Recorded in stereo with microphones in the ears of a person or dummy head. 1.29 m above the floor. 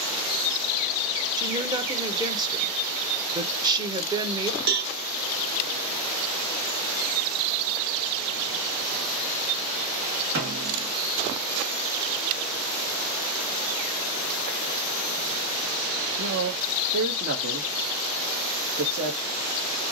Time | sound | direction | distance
1.4 | a woman speaking | 20° right (ahead or behind) | 0.9 m
4.7 | a cowbell | 50° right (ahead or behind) | 0.8 m
10.3 | a snare drum | 50° right (ahead or behind) | 1.0 m
16.2 | a man speaking | 55° right (ahead or behind) | 1.0 m